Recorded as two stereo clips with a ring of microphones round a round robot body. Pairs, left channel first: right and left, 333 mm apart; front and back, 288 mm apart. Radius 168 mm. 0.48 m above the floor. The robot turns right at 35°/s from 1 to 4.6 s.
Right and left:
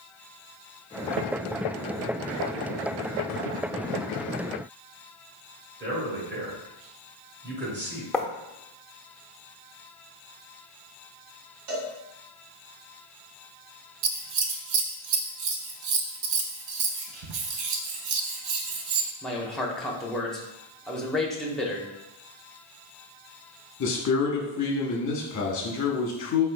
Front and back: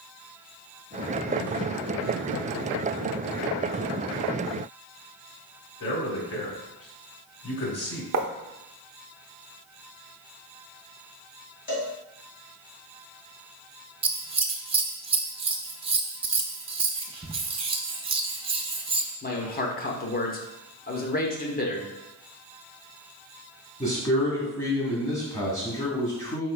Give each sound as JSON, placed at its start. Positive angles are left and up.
{"t": 5.8, "sound": "a man speaking", "azimuth_deg": 35, "distance_m": 2.0}
{"t": 8.1, "sound": "writing", "azimuth_deg": 180, "distance_m": 0.8}
{"t": 11.7, "sound": "a cowbell", "azimuth_deg": 50, "distance_m": 2.5}
{"t": 14.0, "sound": "scissors", "azimuth_deg": 110, "distance_m": 0.7}
{"t": 19.2, "sound": "a man speaking", "azimuth_deg": -5, "distance_m": 0.8}
{"t": 23.8, "sound": "a man speaking", "azimuth_deg": -80, "distance_m": 0.9}